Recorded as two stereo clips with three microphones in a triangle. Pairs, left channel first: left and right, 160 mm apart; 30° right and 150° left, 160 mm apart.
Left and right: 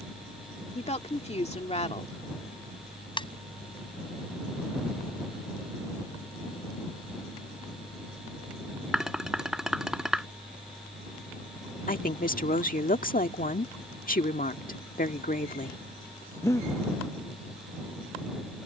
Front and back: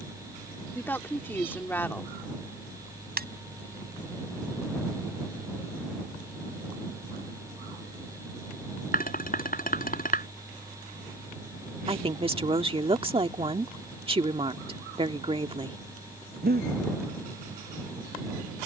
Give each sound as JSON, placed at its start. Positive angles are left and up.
{"t": 0.8, "sound": "a woman speaking", "azimuth_deg": 45}
{"t": 3.2, "sound": "a ringtone", "azimuth_deg": 150}
{"t": 8.9, "sound": "dishes clattering", "azimuth_deg": -5}
{"t": 11.9, "sound": "a woman speaking", "azimuth_deg": 100}
{"t": 16.4, "sound": "breathing", "azimuth_deg": 160}